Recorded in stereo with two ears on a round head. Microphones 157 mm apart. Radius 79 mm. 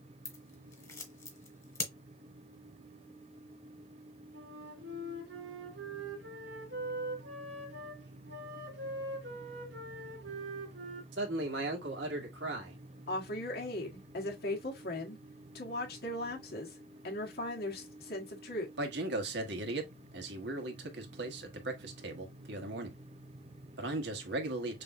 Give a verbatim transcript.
Suddenly, my uncle uttered a cry. Offer your aid as a faithful friend to watch their lapses and refine their sense of truth. By jingo, said the idiot, as he wearily took his place at the breakfast table the other morning. But I'm just regularly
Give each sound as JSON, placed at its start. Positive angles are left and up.
{"t": 0.2, "sound": "scissors", "side_deg": 15, "distance_m": 1.8}
{"t": 4.3, "sound": "a flute", "side_deg": -70, "distance_m": 2.0}
{"t": 11.1, "sound": "a man speaking", "side_deg": -75, "distance_m": 1.9}
{"t": 13.1, "sound": "a woman speaking", "side_deg": 65, "distance_m": 1.7}
{"t": 18.8, "sound": "a man speaking", "side_deg": -75, "distance_m": 1.4}